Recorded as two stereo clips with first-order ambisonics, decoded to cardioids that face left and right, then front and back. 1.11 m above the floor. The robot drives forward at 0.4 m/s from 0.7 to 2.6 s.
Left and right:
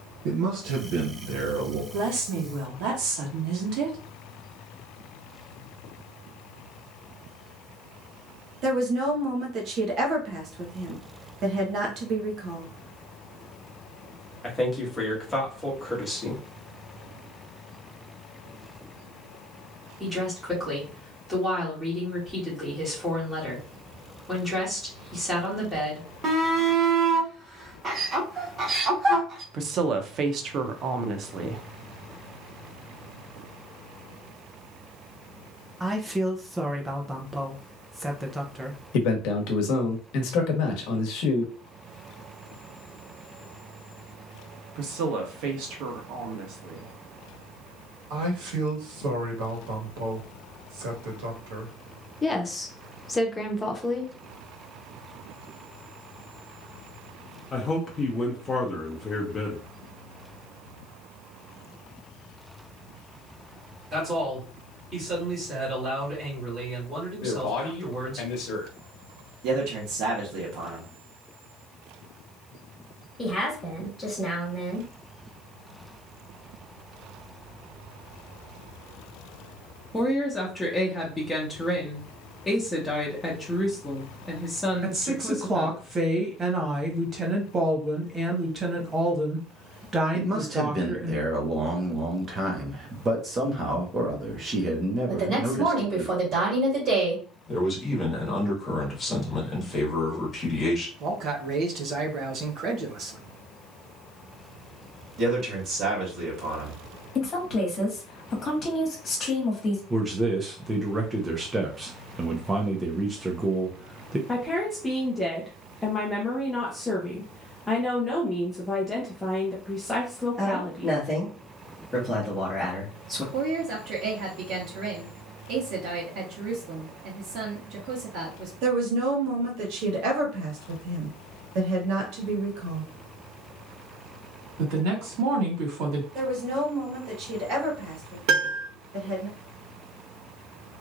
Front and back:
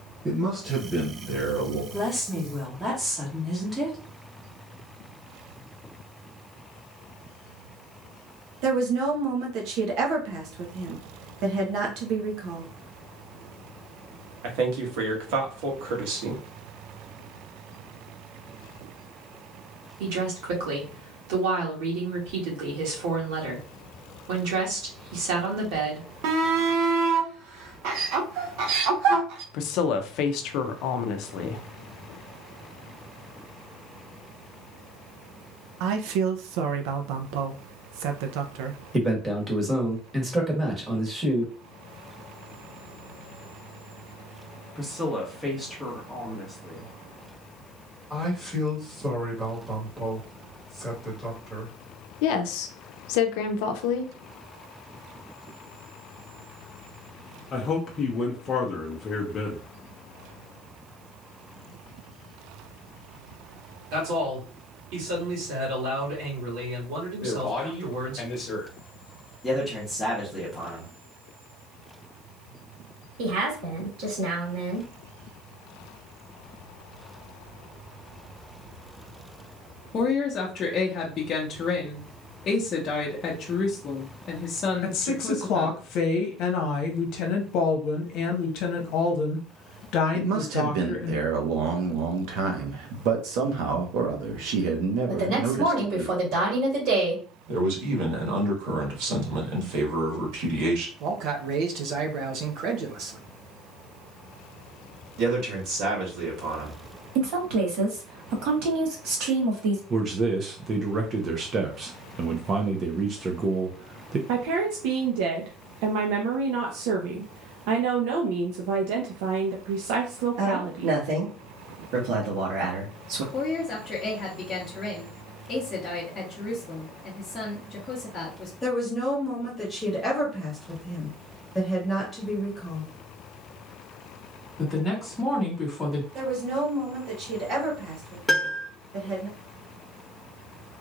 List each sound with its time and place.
0.2 s a man speaking: 100° right, 0.9 m; by 1.8 s 125° right, 1.1 m
1.9 s a woman speaking: 85° right, 1.3 m; by 4.0 s 100° right, 1.3 m
8.6 s a woman speaking: 145° right, 1.0 m
14.4 s a man speaking: 175° left, 1.3 m
20.0 s a woman speaking: straight behind, 1.9 m
26.2 s a shout: 155° right, 1.0 m
29.5 s a woman speaking: 35° right, 0.6 m
35.8 s a man speaking: 170° right, 0.6 m
38.9 s a man speaking: 100° left, 1.0 m
44.8 s a woman speaking: 90° right, 1.2 m
48.1 s a man speaking: 95° right, 1.5 m
52.2 s a woman speaking: 10° left, 0.6 m
57.5 s a man speaking: 35° left, 0.6 m
63.9 s a man speaking: 170° right, 2 m
67.2 s a man speaking: 50° left, 0.9 m
69.4 s a man speaking: 85° right, 1.2 m
73.2 s a woman speaking: 170° left, 2.5 m
79.9 s a woman speaking: 15° left, 0.7 m
84.8 s a woman speaking: 20° right, 1.1 m
90.1 s a man speaking: 155° right, 1.1 m
95.1 s a woman speaking: 140° right, 2.5 m
97.5 s a man speaking: 165° left, 1.6 m
101.0 s a man speaking: 140° right, 0.9 m
105.2 s a man speaking: 145° right, 2.0 m
107.2 s a woman speaking: 155° left, 1.5 m
109.9 s a man speaking: 150° right, 0.6 m
114.3 s a woman speaking: 175° left, 0.7 m
120.4 s a man speaking: 175° left, 1.2 m
123.3 s a woman speaking: 75° right, 1.2 m
128.6 s a woman speaking: 80° right, 1.5 m
134.6 s a woman speaking: 80° right, 1.6 m
136.1 s a woman speaking: 135° right, 2.5 m
138.3 s a piano: 85° right, 0.9 m